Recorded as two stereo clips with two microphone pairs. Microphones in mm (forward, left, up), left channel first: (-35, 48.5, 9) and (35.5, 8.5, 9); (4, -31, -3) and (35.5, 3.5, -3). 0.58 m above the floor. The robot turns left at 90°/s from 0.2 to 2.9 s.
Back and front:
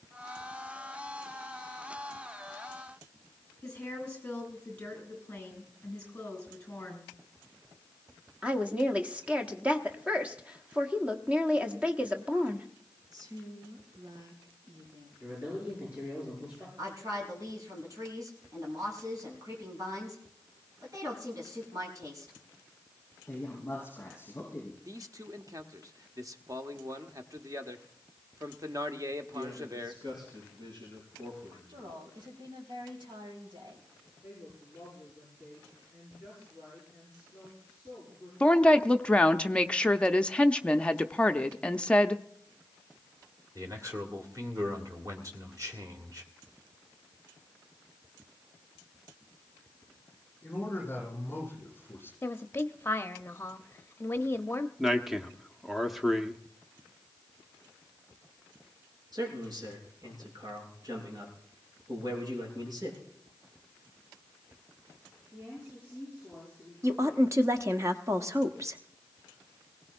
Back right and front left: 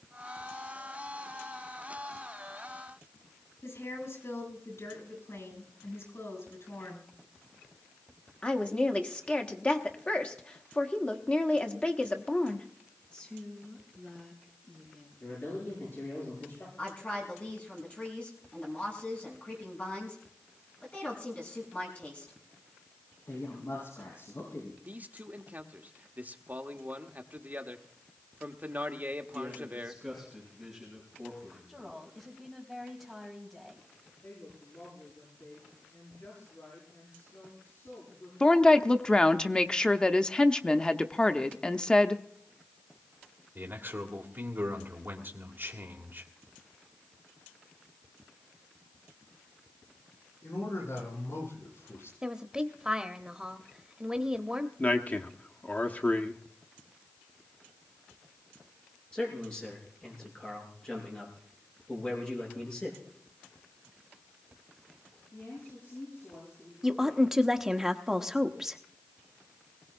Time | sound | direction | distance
3.6 | a woman speaking | 135° right | 7.5 m
8.4 | a woman speaking | 90° right | 1.2 m
13.1 | a woman speaking | 70° right | 5 m
15.2 | a man speaking | 100° right | 9 m
16.8 | a woman speaking | 75° right | 6.5 m
23.3 | a woman speaking | 150° right | 5.5 m
24.9 | a man speaking | 5° left | 1.1 m
29.3 | a man speaking | 40° right | 6.5 m
31.5 | a woman speaking | 45° right | 4 m
34.2 | a woman speaking | 105° right | 8 m
38.4 | a woman speaking | 165° right | 0.6 m
43.5 | a man speaking | 15° left | 2 m
50.4 | a man speaking | 145° right | 9.5 m
52.2 | a woman speaking | 110° left | 0.7 m
54.8 | a man speaking | 120° right | 1.0 m
59.1 | a man speaking | 65° right | 7 m
65.3 | a woman speaking | 100° right | 9.5 m
66.8 | a woman speaking | 25° right | 1.0 m